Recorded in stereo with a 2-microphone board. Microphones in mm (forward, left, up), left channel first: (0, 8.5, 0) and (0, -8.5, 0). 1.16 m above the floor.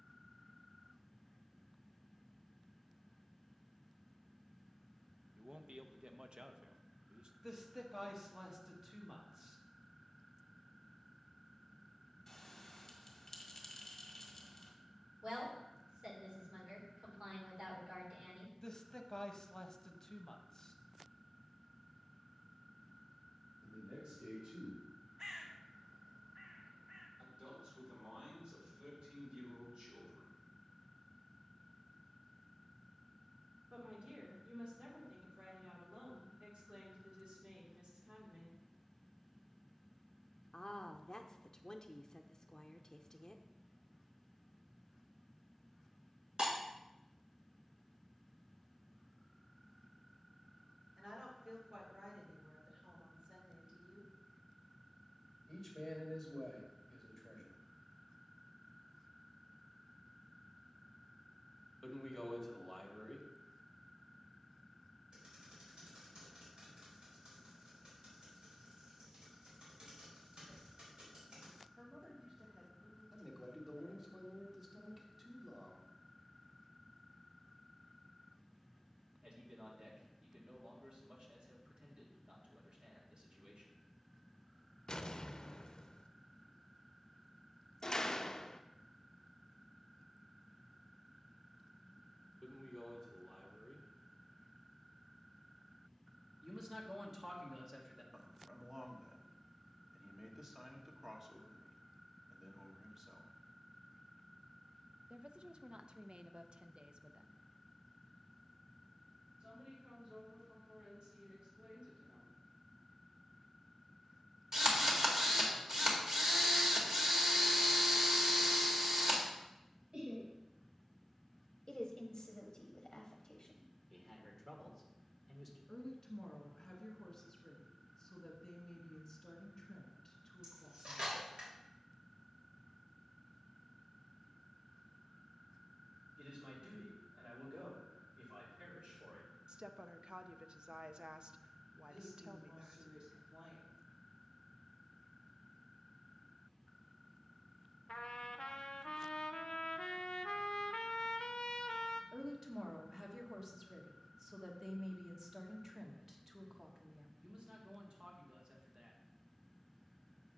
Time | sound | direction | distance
5.4 | a man speaking | 60° right (ahead or behind) | 0.7 m
7.4 | a man speaking | 25° right (ahead or behind) | 1.4 m
12.3 | a bell | 10° left (ahead or behind) | 1.7 m
15.2 | a woman speaking | 80° right | 3.5 m
18.6 | a man speaking | 35° left (ahead or behind) | 0.9 m
23.6 | a man speaking | 80° right | 3.5 m
25.2 | a bird | 40° right (ahead or behind) | 1.4 m
27.2 | a man speaking | 75° right (ahead or behind) | 4.5 m
33.7 | a woman speaking | 85° right | 3 m
40.5 | a woman speaking | 40° left (ahead or behind) | 0.5 m
46.4 | breaking glass | 60° right (ahead or behind) | 2 m
51.0 | a woman speaking | 60° right (ahead or behind) | 3 m
55.5 | a man speaking | centre (ahead or behind) | 2 m
61.8 | a man speaking | 5° left (ahead or behind) | 1.7 m
65.1 | typing on a keyboard | 75° right (ahead or behind) | 4 m
71.8 | a man speaking | 55° right (ahead or behind) | 2.0 m
73.1 | a man speaking | 15° right (ahead or behind) | 1.7 m
79.2 | a man speaking | 80° right | 2.5 m
84.9 | an explosion | 55° left (ahead or behind) | 0.5 m
87.8 | a door slam | 25° left (ahead or behind) | 0.5 m
92.4 | a man speaking | centre (ahead or behind) | 1.2 m
96.4 | a man speaking | 25° right (ahead or behind) | 1.2 m
98.1 | a man speaking | 20° right (ahead or behind) | 1.4 m
105.1 | a woman speaking | 80° right | 0.6 m
109.4 | a woman speaking | 85° right | 4.5 m
114.5 | a drill | 30° right (ahead or behind) | 1.9 m
119.9 | laughter | 85° right | 1.1 m
121.7 | a woman speaking | 40° left (ahead or behind) | 0.8 m
123.9 | a man speaking | 5° right (ahead or behind) | 1.6 m
125.7 | a woman speaking | 20° left (ahead or behind) | 1.6 m
130.4 | cutlery clinking | 80° right | 3 m
136.2 | a man speaking | 80° right | 3 m
139.5 | a woman speaking | 55° right (ahead or behind) | 0.5 m
141.9 | a woman speaking | 65° right (ahead or behind) | 3.5 m
147.9 | a trumpet | 40° left (ahead or behind) | 0.6 m
152.1 | a woman speaking | 15° right (ahead or behind) | 1.3 m
157.2 | a man speaking | 70° right (ahead or behind) | 1.5 m